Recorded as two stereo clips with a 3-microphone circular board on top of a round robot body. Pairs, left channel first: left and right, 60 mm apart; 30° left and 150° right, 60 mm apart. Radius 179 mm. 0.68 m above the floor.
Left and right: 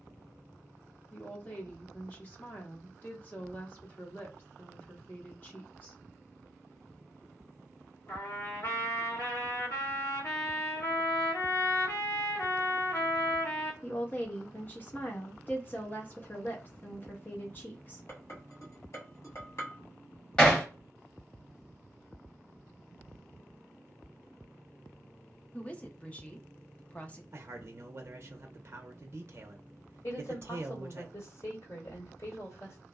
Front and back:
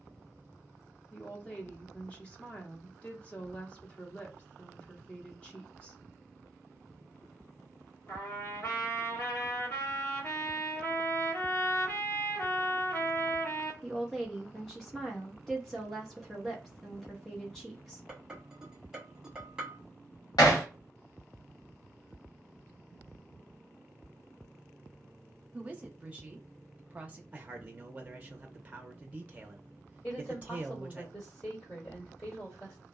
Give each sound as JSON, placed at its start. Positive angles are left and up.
{"t": 1.1, "sound": "a woman speaking", "azimuth_deg": 80, "distance_m": 1.2}
{"t": 8.1, "sound": "a trumpet", "azimuth_deg": 85, "distance_m": 1.8}
{"t": 13.8, "sound": "a woman speaking", "azimuth_deg": 110, "distance_m": 0.9}
{"t": 18.1, "sound": "dishes clattering", "azimuth_deg": 130, "distance_m": 1.1}
{"t": 20.4, "sound": "hammering", "azimuth_deg": 15, "distance_m": 0.7}
{"t": 25.5, "sound": "a woman speaking", "azimuth_deg": 150, "distance_m": 0.6}
{"t": 27.3, "sound": "a man speaking", "azimuth_deg": -95, "distance_m": 0.6}
{"t": 30.0, "sound": "a woman speaking", "azimuth_deg": 80, "distance_m": 1.8}